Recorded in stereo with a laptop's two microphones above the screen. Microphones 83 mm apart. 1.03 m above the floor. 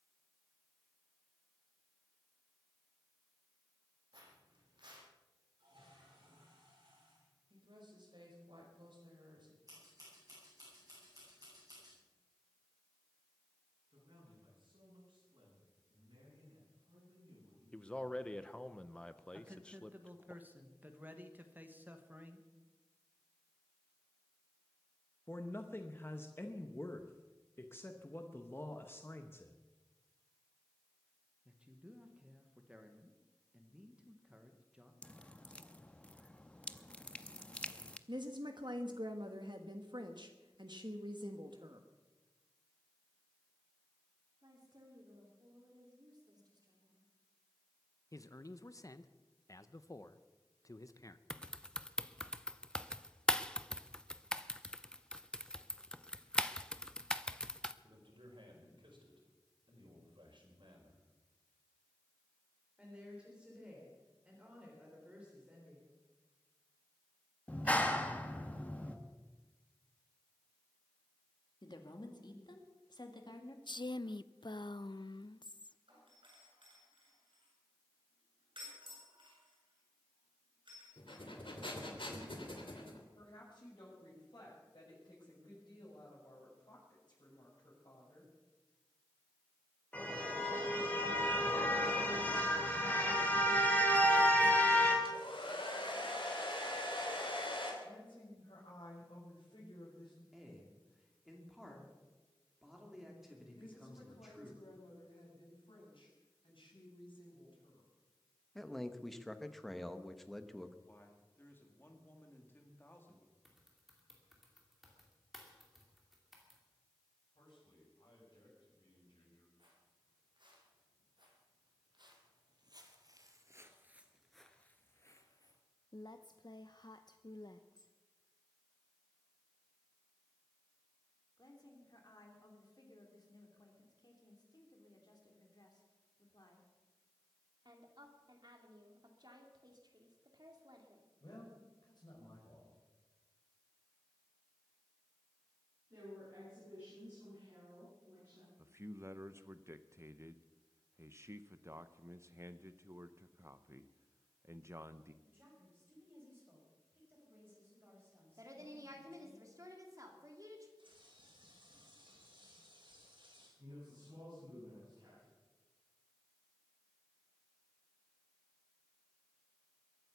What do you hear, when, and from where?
4.1 s footsteps: 65° right (ahead or behind), 3.5 m
5.6 s a toilet flushing: 75° right (ahead or behind), 9.5 m
7.5 s a woman speaking: 65° right (ahead or behind), 4.5 m
9.7 s scissors: 45° right (ahead or behind), 10 m
13.9 s a man speaking: 75° right (ahead or behind), 9 m
17.7 s a man speaking: 15° left (ahead or behind), 0.6 m
19.3 s a man speaking: 20° right (ahead or behind), 1.3 m
25.3 s a man speaking: 30° left (ahead or behind), 0.7 m
31.4 s a man speaking: 10° right (ahead or behind), 1.1 m
35.0 s dripping: 15° left (ahead or behind), 0.5 m
38.1 s a woman speaking: 65° right (ahead or behind), 1.3 m
44.4 s a woman speaking: 55° right (ahead or behind), 3.5 m
48.1 s a man speaking: 40° left (ahead or behind), 0.6 m
51.3 s typing on a keyboard: 10° left (ahead or behind), 0.5 m
57.8 s a man speaking: 75° right (ahead or behind), 5 m
62.8 s a woman speaking: 10° right (ahead or behind), 3.5 m
67.5 s a clap: 20° left (ahead or behind), 1.1 m
71.6 s a woman speaking: 60° left (ahead or behind), 2 m
73.7 s a woman speaking: 65° left (ahead or behind), 0.5 m
75.9 s a doorbell: 85° right, 8.5 m
81.0 s breathing: 85° left, 2.5 m
83.2 s a woman speaking: 60° left (ahead or behind), 6.5 m
89.9 s a car horn: 20° left (ahead or behind), 2.5 m
95.0 s a hair dryer: 90° left, 3 m
97.8 s a woman speaking: 85° left, 5.5 m
100.3 s a man speaking: 5° right (ahead or behind), 2.5 m
103.5 s a woman speaking: 90° left, 5.5 m
108.5 s a man speaking: 5° left (ahead or behind), 0.8 m
110.8 s a man speaking: 25° left (ahead or behind), 1.9 m
113.5 s typing on a keyboard: centre (ahead or behind), 2.5 m
117.3 s a man speaking: 70° left (ahead or behind), 7.5 m
119.6 s footsteps: 75° right (ahead or behind), 4.5 m; by 125.6 s 50° left (ahead or behind), 1.6 m
125.9 s a woman speaking: 55° left (ahead or behind), 0.7 m
131.4 s a woman speaking: 55° left (ahead or behind), 3 m
137.7 s a woman speaking: 55° right (ahead or behind), 2.5 m
141.2 s a man speaking: 55° left (ahead or behind), 5.5 m
145.9 s a woman speaking: 45° right (ahead or behind), 9.5 m
148.6 s a man speaking: 35° right (ahead or behind), 0.5 m
155.2 s a woman speaking: 25° right (ahead or behind), 5 m
158.4 s a woman speaking: 40° right (ahead or behind), 2.5 m
160.8 s a bird: 80° right, 5 m
163.6 s a man speaking: 45° right (ahead or behind), 8.5 m